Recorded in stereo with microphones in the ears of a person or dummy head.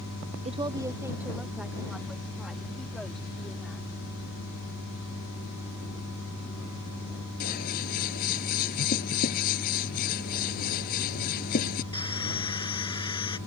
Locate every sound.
0.5 s a woman speaking: 35° right (ahead or behind); by 3.9 s 5° left (ahead or behind)
7.4 s scissors: 50° left (ahead or behind)
11.9 s sawing: 25° left (ahead or behind)